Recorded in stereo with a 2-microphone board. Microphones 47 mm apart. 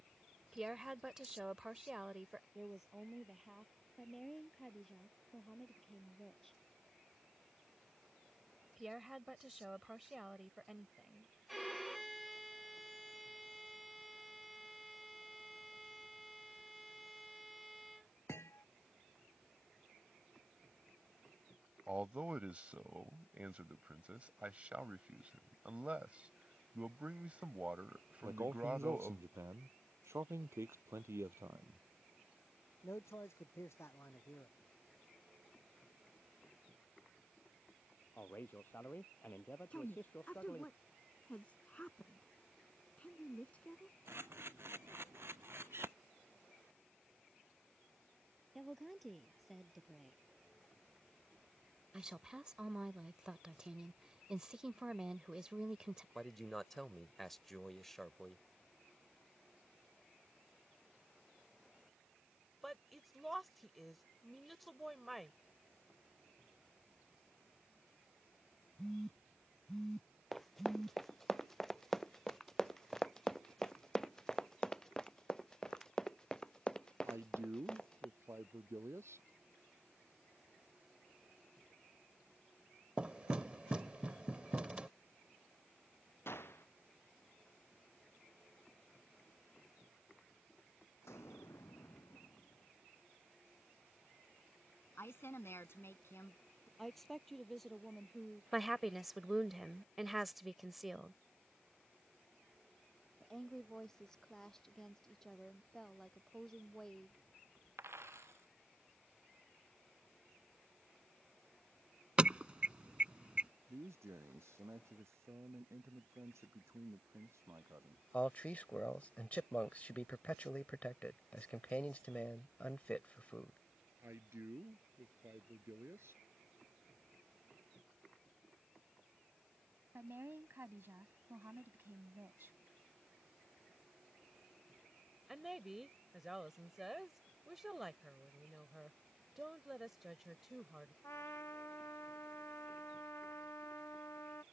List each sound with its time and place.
0.5 s a woman speaking: 15° right (ahead or behind)
2.5 s a woman speaking: 5° right (ahead or behind)
4.0 s a woman speaking: 10° left (ahead or behind)
8.8 s a woman speaking: 5° right (ahead or behind)
11.5 s a violin: centre (ahead or behind)
18.3 s a thud: 80° left
21.9 s a man speaking: 30° right (ahead or behind)
28.2 s a man speaking: 80° right
32.8 s a man speaking: 80° left
38.2 s a man speaking: 50° left (ahead or behind)
39.7 s a woman speaking: 30° left (ahead or behind)
44.1 s a camera shutter: 65° right (ahead or behind)
48.5 s a woman speaking: 5° left (ahead or behind)
51.9 s a woman speaking: 15° right (ahead or behind)
56.1 s a man speaking: 5° left (ahead or behind)
62.6 s a woman speaking: centre (ahead or behind)
68.8 s a phone buzzing: 15° left (ahead or behind)
70.3 s running footsteps: 5° left (ahead or behind); by 78.0 s 20° left (ahead or behind)
77.0 s a man speaking: 70° right (ahead or behind)
83.0 s knocking: 25° right (ahead or behind)
86.3 s a gunshot: 60° left (ahead or behind)
91.1 s an explosion: 80° left
95.0 s a woman speaking: 65° left (ahead or behind)
96.8 s a woman speaking: 5° left (ahead or behind)
98.5 s a woman speaking: 5° right (ahead or behind)
103.2 s a woman speaking: 15° left (ahead or behind)
107.8 s a dropped coin: 75° right (ahead or behind)
112.2 s an alarm: 25° right (ahead or behind)
113.7 s a man speaking: 80° right
118.1 s a man speaking: 35° left (ahead or behind)
124.0 s a man speaking: 70° right (ahead or behind)
129.9 s a woman speaking: 60° right (ahead or behind)
135.3 s a woman speaking: 10° right (ahead or behind)
141.0 s a trumpet: 75° left (ahead or behind)